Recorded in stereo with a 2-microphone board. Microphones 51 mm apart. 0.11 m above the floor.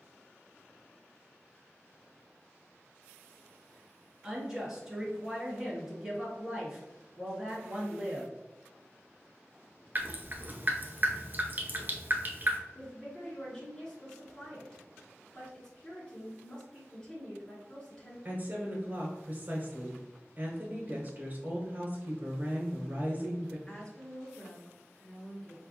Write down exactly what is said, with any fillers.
Unjust to require him to give up life while that one lived. With vigor your genius will supply it, but its purity must be continued by close attention. At seven o'clock precisely, Anthony Dexter's old housekeeper rang the rising... As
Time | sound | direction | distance
4.2 | a woman speaking | 10° right (ahead or behind) | 1.4 m
9.9 | dripping | 35° right (ahead or behind) | 0.6 m
12.8 | a woman speaking | 20° left (ahead or behind) | 1.5 m
18.2 | a woman speaking | 35° right (ahead or behind) | 1.4 m
23.7 | a woman speaking | 20° left (ahead or behind) | 1.4 m